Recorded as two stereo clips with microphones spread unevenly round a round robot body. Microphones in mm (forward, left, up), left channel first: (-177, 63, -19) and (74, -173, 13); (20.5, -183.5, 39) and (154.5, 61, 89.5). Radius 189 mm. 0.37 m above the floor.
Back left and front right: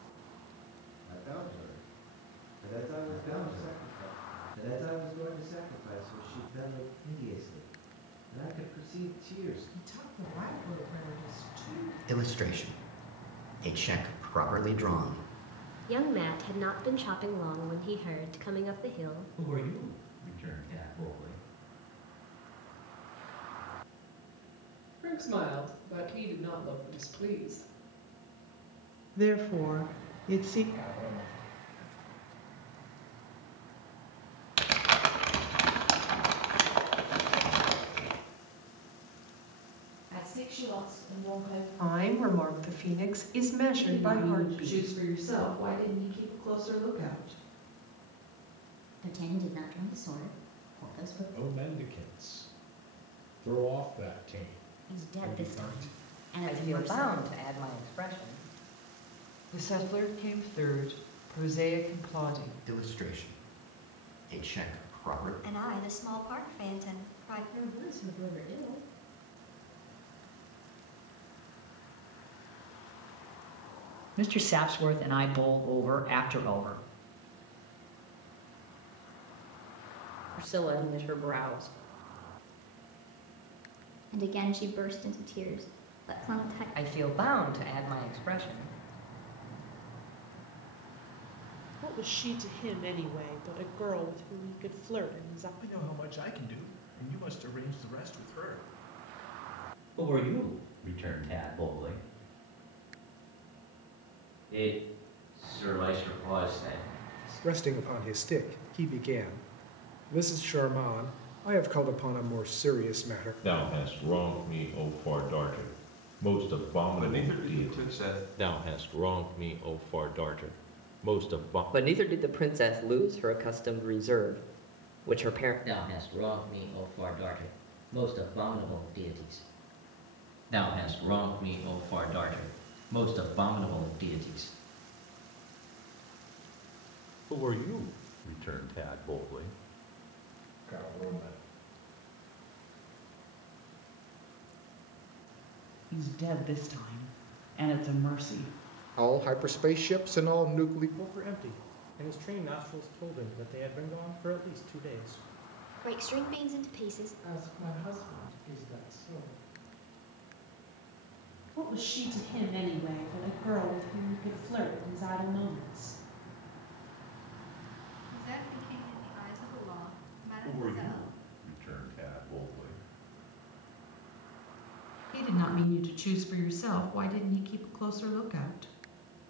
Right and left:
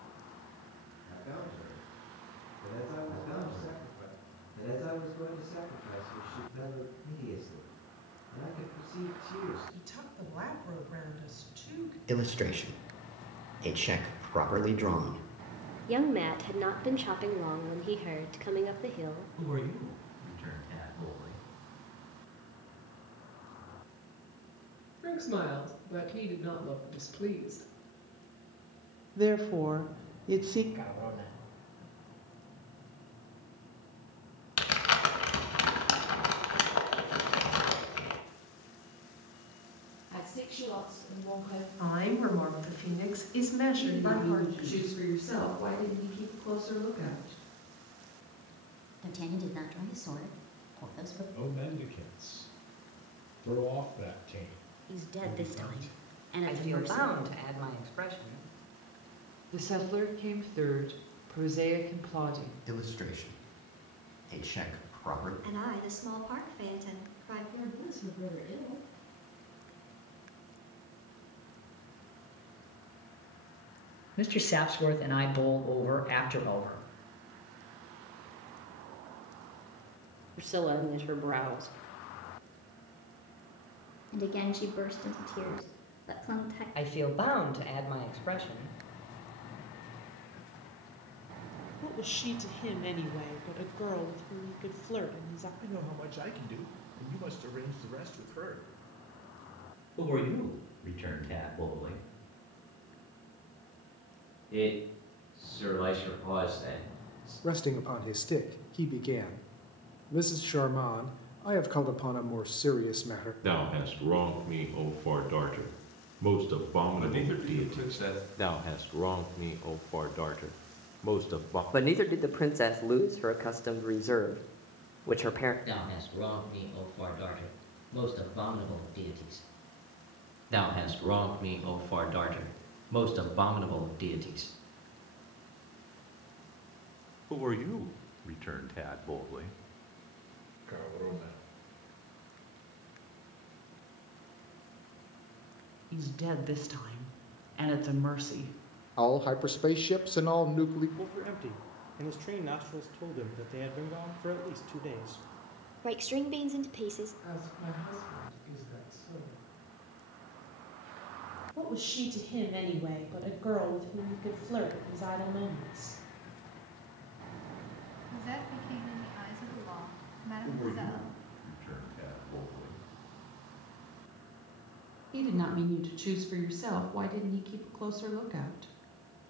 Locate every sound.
1.1 s a man speaking: 80° right, 4 m
3.1 s a man speaking: 95° right, 5 m
9.7 s a woman speaking: 30° left, 3.5 m
12.1 s a man speaking: 5° right, 2 m
15.9 s a woman speaking: 5° right, 1.2 m
19.4 s a man speaking: 30° left, 3.5 m
25.0 s a woman speaking: 70° right, 7.5 m
29.2 s a woman speaking: 20° right, 1.1 m
30.7 s a man speaking: 45° left, 2 m
34.6 s crumpling: 90° right, 1.3 m
40.1 s a woman speaking: 90° right, 6.5 m
41.8 s a woman speaking: 90° right, 2.5 m
43.8 s a woman speaking: 85° right, 5.5 m
49.0 s a woman speaking: 30° right, 2.5 m
51.3 s a man speaking: 95° right, 6.5 m
54.9 s a woman speaking: 15° left, 1.9 m
56.5 s a man speaking: 60° left, 2 m
59.5 s a woman speaking: 95° left, 1.3 m
62.7 s a man speaking: 45° right, 3.5 m
65.4 s a woman speaking: 110° left, 1.7 m
67.5 s a woman speaking: 50° right, 6.5 m
74.2 s a man speaking: 75° right, 1.6 m
80.4 s a woman speaking: 5° left, 1.5 m
84.1 s a woman speaking: 85° right, 1.3 m
86.8 s a man speaking: 60° right, 2 m
91.8 s a woman speaking: 105° right, 1.3 m
95.6 s a man speaking: 110° left, 1.2 m
100.0 s a man speaking: 60° right, 7 m
104.5 s a man speaking: 55° right, 4.5 m
107.4 s a man speaking: 100° right, 1.0 m
113.4 s a man speaking: 75° left, 1.3 m
117.0 s a man speaking: 60° right, 3.5 m
118.4 s a man speaking: 105° right, 1.0 m
121.7 s a man speaking: 85° right, 1.0 m
125.6 s a man speaking: 95° right, 6 m
130.5 s a man speaking: 20° left, 3 m
137.3 s a man speaking: straight behind, 1.0 m
140.7 s a man speaking: 40° left, 1.8 m
145.9 s a woman speaking: 30° left, 1.9 m
149.0 s a man speaking: 90° right, 0.9 m
151.0 s a man speaking: 5° left, 1.1 m
155.8 s a woman speaking: 10° right, 1.1 m
157.2 s a woman speaking: 85° right, 5.5 m
161.6 s a woman speaking: 20° right, 2.5 m
168.1 s a woman speaking: 25° right, 3.5 m
170.4 s a man speaking: 65° right, 7.5 m
175.1 s a woman speaking: 140° left, 1.8 m